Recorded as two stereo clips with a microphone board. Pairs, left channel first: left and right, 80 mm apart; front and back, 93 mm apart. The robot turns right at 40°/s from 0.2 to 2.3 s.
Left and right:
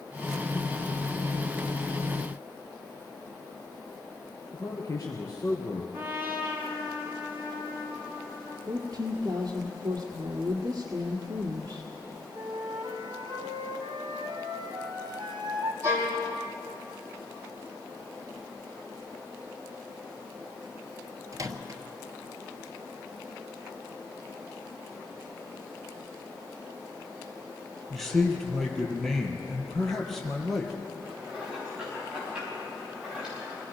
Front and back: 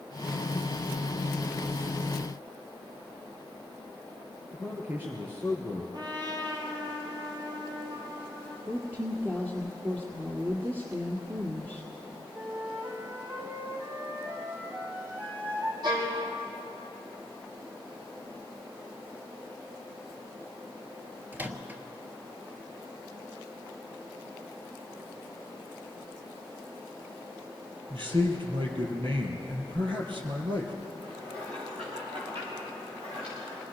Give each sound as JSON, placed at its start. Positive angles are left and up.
{"t": 4.5, "sound": "a man speaking", "azimuth_deg": 120, "distance_m": 2.5}
{"t": 5.9, "sound": "a trumpet", "azimuth_deg": -150, "distance_m": 3.5}
{"t": 8.7, "sound": "a woman speaking", "azimuth_deg": -115, "distance_m": 1.9}
{"t": 12.3, "sound": "a flute", "azimuth_deg": -115, "distance_m": 3.5}
{"t": 15.8, "sound": "a violin", "azimuth_deg": -145, "distance_m": 5.5}
{"t": 21.3, "sound": "a microwave", "azimuth_deg": -115, "distance_m": 1.3}
{"t": 27.9, "sound": "a man speaking", "azimuth_deg": 175, "distance_m": 3.0}
{"t": 31.0, "sound": "dishes clattering", "azimuth_deg": -170, "distance_m": 9.0}